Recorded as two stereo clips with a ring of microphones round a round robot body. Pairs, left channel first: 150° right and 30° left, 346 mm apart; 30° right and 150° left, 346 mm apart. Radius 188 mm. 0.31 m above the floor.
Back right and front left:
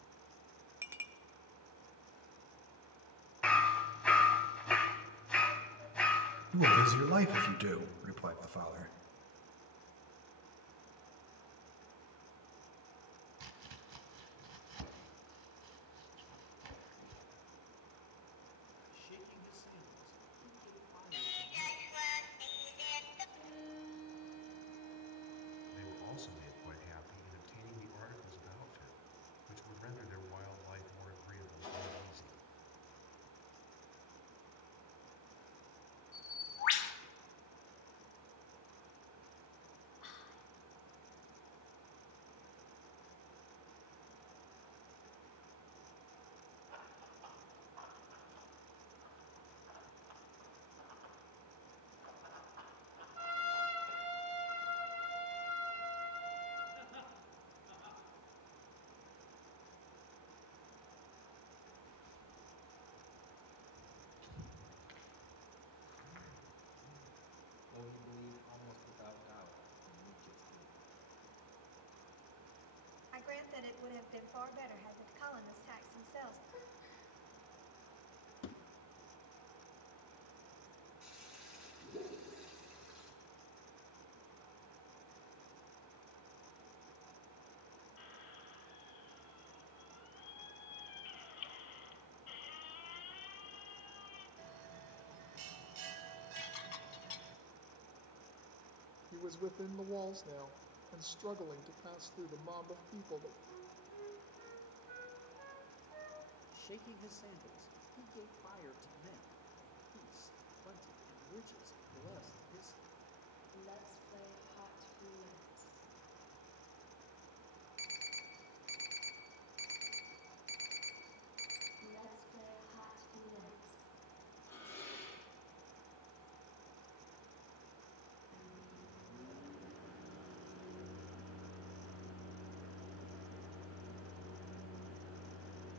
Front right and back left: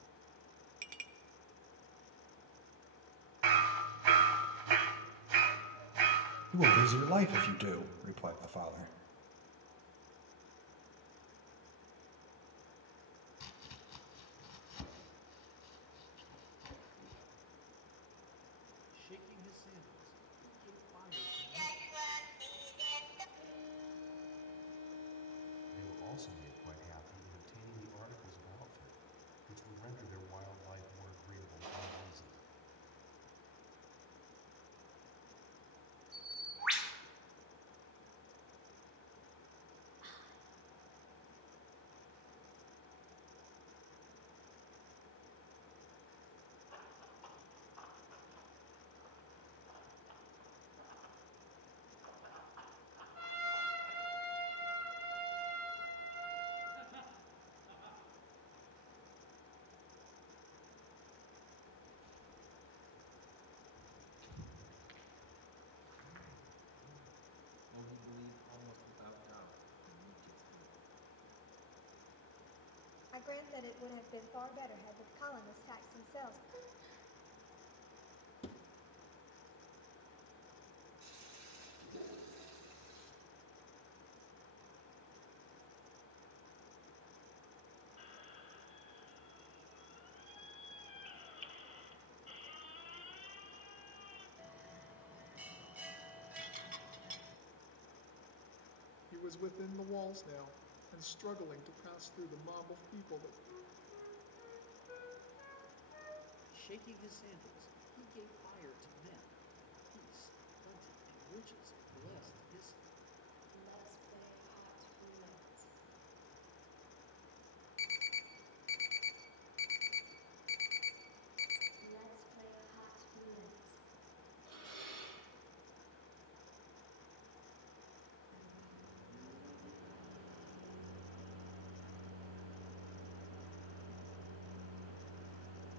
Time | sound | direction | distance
0.8 | a clink | 105° left | 1.0 m
3.4 | hammering | 125° left | 1.3 m
6.5 | a man speaking | 80° left | 1.8 m
13.4 | chopping | 10° left | 1.9 m
18.8 | a man speaking | 115° right | 2 m
21.1 | singing | 130° right | 2.5 m
23.4 | a violin | 145° left | 8 m
25.7 | a man speaking | 110° right | 3 m
31.6 | a gunshot | 130° left | 5 m
36.1 | a bird | 120° right | 2.0 m
40.0 | whispering | 175° left | 3 m
46.7 | running footsteps | 55° left | 8 m
53.1 | a trumpet | 100° left | 8.5 m
56.7 | laughter | 85° left | 6.5 m
61.7 | footsteps | 70° left | 4 m
67.7 | a man speaking | 170° right | 2.5 m
73.1 | a woman speaking | 50° left | 1.6 m
76.5 | a gasp | 130° left | 4.5 m
78.4 | a thud | 105° right | 1.5 m
81.0 | a toilet flushing | 120° left | 5 m
88.0 | a squeak | 95° right | 2 m
94.4 | a bell | 65° left | 0.8 m
96.4 | dishes clattering | 145° right | 2.5 m
99.1 | a woman speaking | 40° right | 1.0 m
103.5 | a flute | 35° left | 2.5 m
106.4 | a man speaking | 75° right | 1.3 m
111.7 | a whoosh | 165° left | 3 m
113.5 | a woman speaking | 150° left | 8 m
117.8 | an alarm | straight ahead | 1.4 m
121.8 | a woman speaking | 130° left | 9.5 m
124.5 | dishes clattering | 125° left | 7.5 m
128.3 | a microwave | 120° left | 4 m